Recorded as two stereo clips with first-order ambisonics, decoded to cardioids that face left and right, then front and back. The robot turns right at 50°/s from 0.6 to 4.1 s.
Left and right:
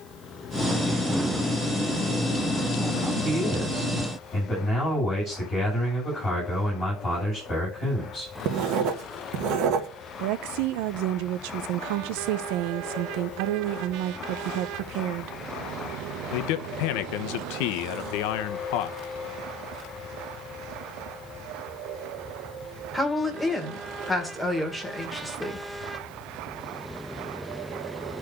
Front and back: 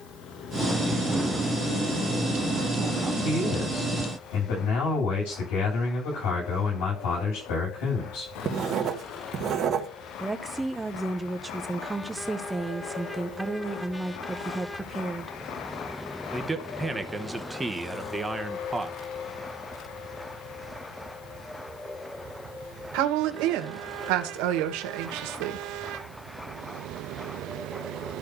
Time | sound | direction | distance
3.2 | a man speaking | 25° right | 8.5 m
8.4 | writing | 120° right | 1.4 m
10.2 | a woman speaking | 100° right | 0.7 m
16.3 | a man speaking | 100° left | 1.0 m
22.9 | a woman speaking | straight behind | 1.8 m